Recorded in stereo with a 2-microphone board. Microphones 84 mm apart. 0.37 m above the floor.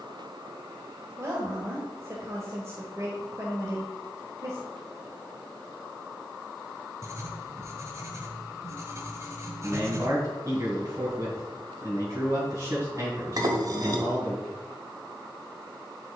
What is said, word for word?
"Well, mamma," said Constance with great equanimity, "Miss They embarked eagerly forthwith, and they drew up the ship's anchors, and all the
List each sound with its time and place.
1.2 s a woman speaking: 40° right (ahead or behind), 1.3 m
7.0 s writing: 35° right (ahead or behind), 1.3 m
9.6 s a man speaking: 50° right (ahead or behind), 2.5 m
13.4 s dishes clattering: 50° right (ahead or behind), 1.1 m